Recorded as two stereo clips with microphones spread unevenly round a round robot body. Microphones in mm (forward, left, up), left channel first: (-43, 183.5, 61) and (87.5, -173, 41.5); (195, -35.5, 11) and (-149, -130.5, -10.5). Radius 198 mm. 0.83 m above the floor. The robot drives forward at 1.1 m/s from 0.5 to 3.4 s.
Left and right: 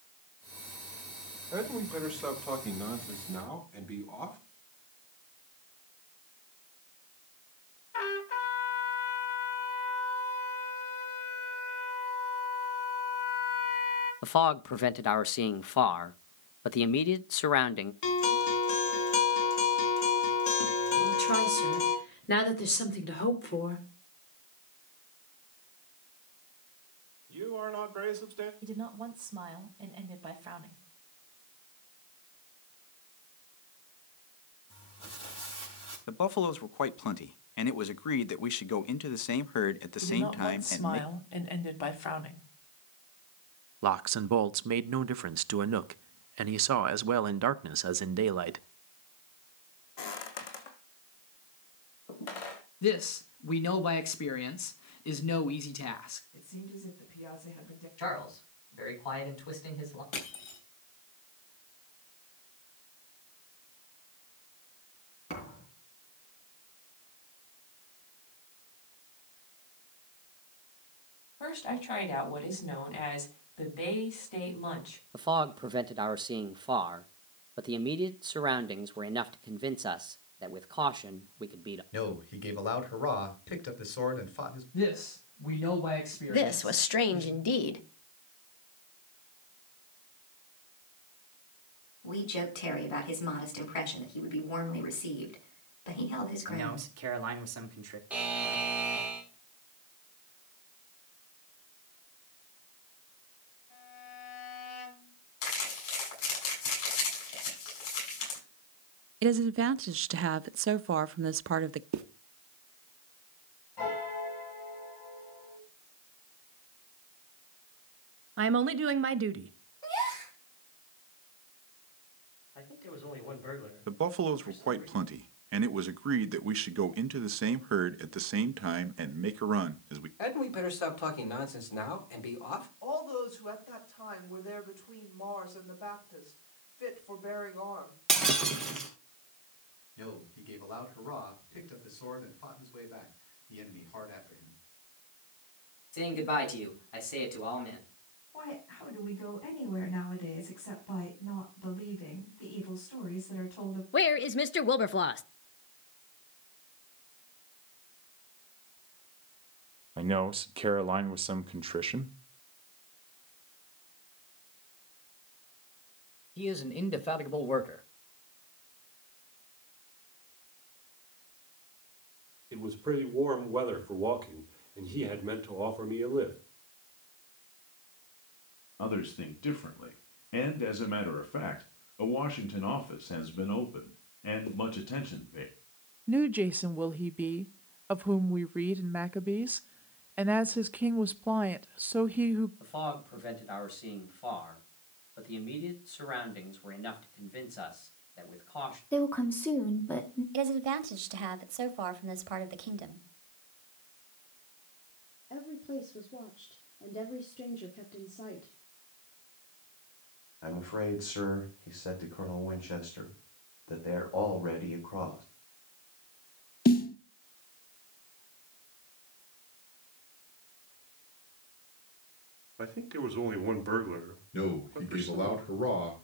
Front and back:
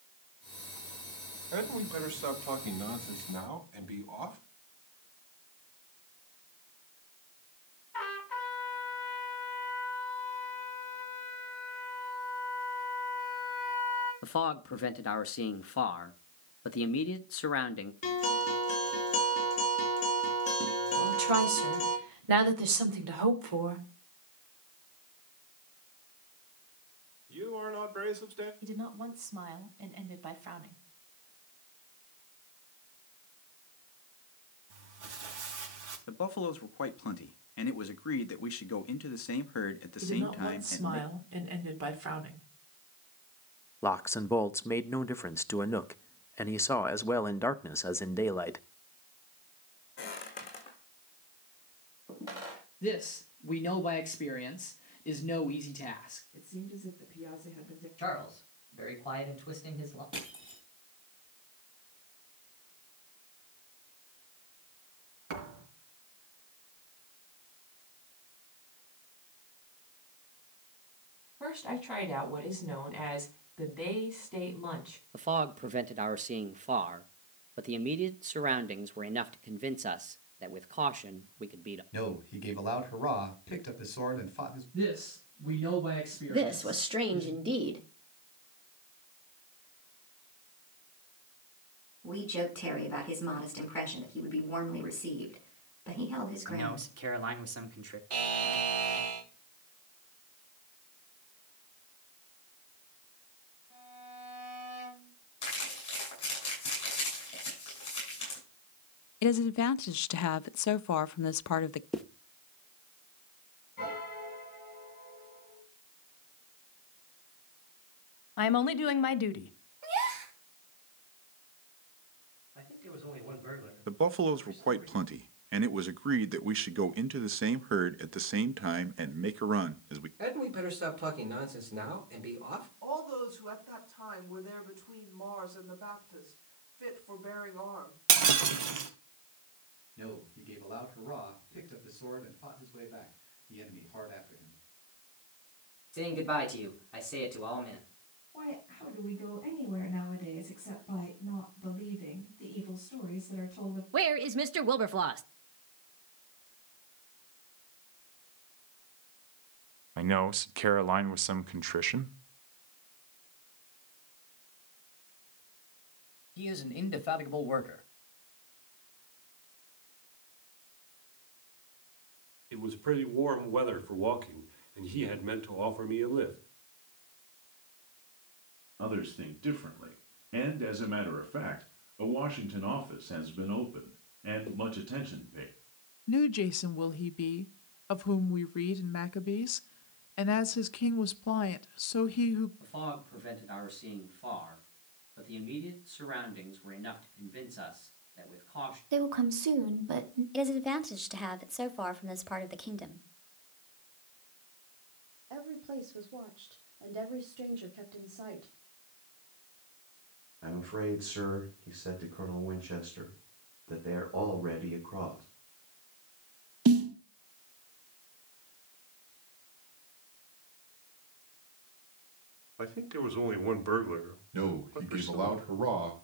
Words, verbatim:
Hadn't we better stop talking nonsense now and be off? The fog prevented our seeing far, but the immediate surrounding... I'll try, sir, now that there's something to hope for. You are not very substantial. He did not once smile and ended by frowning. The buffaloes were quite plenty, and it was agreed that we should go into the same herd at the he same did not time once and smile and ended by frowning. Locks and bolts made no difference to Anouk, and he saw as well in darkness as in daylight. This, we know by experience, is no easy task. It seemed as if the piazza had been decked. Charles, very quiet and twisting his lump. First, I tried out what is known as the Bay State Lunch. The fog prevented our seeing far, but the immediate surroundings were enough to convince us that with caution we could beat him. No, he gave a loud hurrah, picked up his sword, and fought his... This, we know by experience. This was strange indeed. We joked Terry about his modest impression that he would be warmly received, but he held his ground. No, Caroline with some contrition. It is an advantage to have it so far from this part of the... I am only doing my duty. I think there was only one burglar. The buffaloes were quite plenty, and it was agreed that we should go into the same herd at the same time and make a run as we... Hadn't we better stop talking nonsense now and be off? All those who at that time were there between Mars and the Baptist, fit for bearing arms. No, he gave a loud hurrah, picked up his sword, and fought his way back, the enemy hard after him. Saying goodbye to you, I say it to all men. Why, how do we go anywhere nowadays except by not believing the evil stories that are told of... Where is Mister Wilberfloss? I know, said Caroline with some contrition. He is an indefatigable worker. It was pretty warm weather for walking, and he had meant to offer me a lift. Others think differently, and as a matter of fact, a Washington office has been opened, and much attention paid. New Jason will he be, of whom we read in Maccabees, and as his king was pliant, so he who... The fog prevented our seeing far, but the immediate surroundings were enough to convince us that with caution... They will come soon, but... It is an advantage to have it so far from this part of the kingdom. Every place was watched, and every stranger kept in sight. I'm afraid, sir, he said to Colonel Winchester, that they're already across. I think there was only one burglar. No, he gave a loud hurrah.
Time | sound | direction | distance
1.5 | a man speaking | 150° right | 2.5 m
7.9 | a trumpet | 100° left | 2.5 m
14.2 | a man speaking | 70° left | 0.6 m
18.0 | a guitar | 90° left | 3 m
21.0 | a woman speaking | 175° left | 3.5 m
27.3 | a man speaking | 115° right | 3.5 m
28.6 | a woman speaking | 150° right | 4 m
34.7 | crumpling | 175° right | 4.5 m
36.1 | a man speaking | 70° left | 0.7 m
40.0 | a woman speaking | 140° left | 2 m
43.8 | a man speaking | 70° right | 0.7 m
50.0 | footsteps | 75° left | 2 m
52.8 | a man speaking | 85° left | 1.2 m
56.3 | a woman speaking | 80° left | 8 m
58.0 | a man speaking | 90° left | 8.5 m
60.1 | crushing | 115° left | 3 m
65.3 | a thud | 175° right | 4.5 m
71.4 | a woman speaking | 110° left | 6 m
75.1 | a man speaking | 130° right | 0.8 m
81.9 | a man speaking | 70° left | 2.5 m
84.7 | a man speaking | 125° left | 5 m
86.3 | a woman speaking | 120° left | 1.3 m
92.0 | a woman speaking | 100° left | 8.5 m
96.5 | a man speaking | 120° right | 2.5 m
98.1 | a buzzer | 155° right | 2.5 m
103.7 | a violin | 110° left | 6.5 m
105.4 | crumpling | 95° left | 8 m
109.2 | a woman speaking | 20° right | 0.5 m
111.9 | a zipper | 75° right | 1.0 m
113.8 | a piano | 85° left | 9 m
118.4 | a woman speaking | 15° right | 0.9 m
119.8 | a gasp | 170° right | 3.5 m
122.5 | a man speaking | 120° left | 7 m
123.9 | a man speaking | 115° right | 0.7 m
130.2 | a man speaking | 130° left | 3 m
132.8 | a woman speaking | 145° left | 4.5 m
138.1 | breaking glass | 160° right | 2.5 m
140.0 | a man speaking | 90° left | 8.5 m
145.9 | a man speaking | 105° left | 7 m
148.3 | a woman speaking | 90° left | 6.5 m
153.9 | a woman speaking | 165° left | 0.7 m
160.0 | a man speaking | 145° right | 0.7 m
166.4 | a man speaking | 35° left | 1.2 m
172.5 | a man speaking | 150° right | 3 m
178.8 | a man speaking | 145° left | 1.5 m
184.5 | a zipper | 90° left | 2.5 m
186.1 | a woman speaking | 10° left | 0.5 m
192.6 | a man speaking | 130° left | 5 m
198.9 | a woman speaking | 165° right | 1.7 m
200.3 | a woman speaking | 75° right | 1.6 m
205.3 | a woman speaking | straight behind | 1.9 m
210.4 | a man speaking | 135° left | 3.5 m
216.7 | a snare drum | 175° left | 0.6 m
222.6 | a man speaking | 130° right | 3 m
224.3 | a man speaking | 175° left | 3.5 m